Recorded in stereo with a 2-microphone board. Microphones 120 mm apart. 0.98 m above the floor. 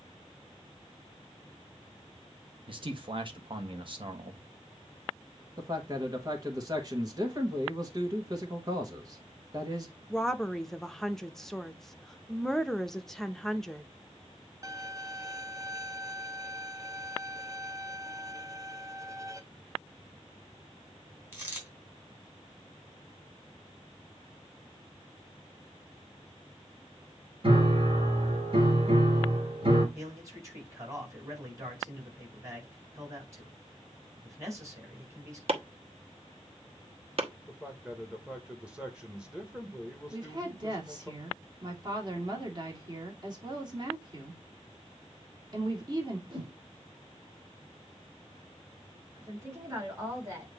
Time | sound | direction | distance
2.7 | a man speaking | 45° right (ahead or behind) | 1.4 m
5.6 | a man speaking | 30° right (ahead or behind) | 1.3 m
10.1 | a woman speaking | 5° left (ahead or behind) | 0.8 m
14.6 | a violin | 25° right (ahead or behind) | 0.8 m
21.3 | a dropped coin | 20° right (ahead or behind) | 3 m
27.4 | a piano | 50° right (ahead or behind) | 1.5 m
29.9 | a man speaking | 25° right (ahead or behind) | 4 m
35.5 | chopping | 55° right (ahead or behind) | 1.2 m
37.5 | a man speaking | 10° right (ahead or behind) | 1.3 m
40.1 | a woman speaking | 35° right (ahead or behind) | 2.0 m
46.3 | a whoosh | 45° right (ahead or behind) | 1.4 m
49.2 | a woman speaking | 25° right (ahead or behind) | 6 m